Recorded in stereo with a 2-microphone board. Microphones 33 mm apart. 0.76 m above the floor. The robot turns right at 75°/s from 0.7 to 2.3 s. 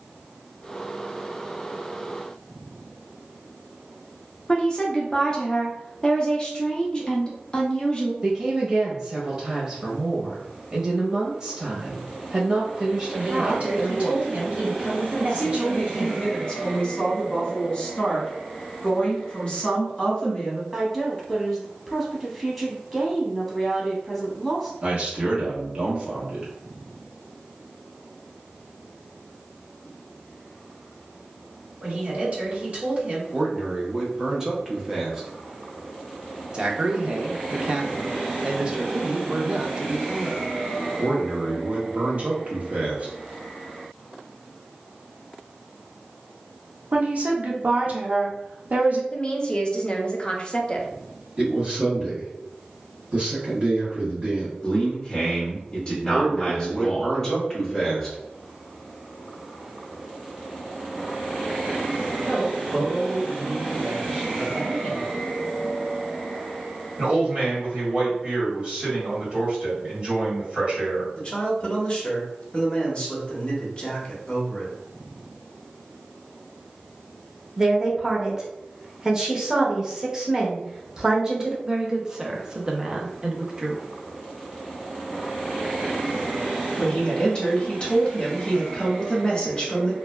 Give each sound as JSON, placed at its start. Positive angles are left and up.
{"t": 4.5, "sound": "a woman speaking", "side_deg": 30, "distance_m": 0.6}
{"t": 8.2, "sound": "a woman speaking", "side_deg": -25, "distance_m": 0.8}
{"t": 13.1, "sound": "a woman speaking", "side_deg": -50, "distance_m": 1.5}
{"t": 15.2, "sound": "a woman speaking", "side_deg": 35, "distance_m": 1.2}
{"t": 20.7, "sound": "a woman speaking", "side_deg": 5, "distance_m": 0.7}
{"t": 24.8, "sound": "a man speaking", "side_deg": -40, "distance_m": 1.0}
{"t": 31.8, "sound": "a woman speaking", "side_deg": -40, "distance_m": 1.5}
{"t": 33.3, "sound": "a man speaking", "side_deg": -15, "distance_m": 0.8}
{"t": 36.5, "sound": "a man speaking", "side_deg": -30, "distance_m": 0.5}
{"t": 41.0, "sound": "a man speaking", "side_deg": -45, "distance_m": 0.8}
{"t": 46.9, "sound": "a woman speaking", "side_deg": -50, "distance_m": 0.6}
{"t": 49.1, "sound": "a woman speaking", "side_deg": 30, "distance_m": 0.6}
{"t": 51.4, "sound": "a man speaking", "side_deg": -35, "distance_m": 1.9}
{"t": 54.6, "sound": "a man speaking", "side_deg": 30, "distance_m": 1.3}
{"t": 56.1, "sound": "a man speaking", "side_deg": 15, "distance_m": 1.4}
{"t": 62.3, "sound": "a man speaking", "side_deg": -20, "distance_m": 1.0}
{"t": 67.0, "sound": "a man speaking", "side_deg": -40, "distance_m": 1.6}
{"t": 71.2, "sound": "a man speaking", "side_deg": 30, "distance_m": 0.9}
{"t": 77.6, "sound": "a woman speaking", "side_deg": -20, "distance_m": 0.7}
{"t": 81.7, "sound": "a woman speaking", "side_deg": -20, "distance_m": 0.6}
{"t": 86.8, "sound": "a woman speaking", "side_deg": 30, "distance_m": 1.1}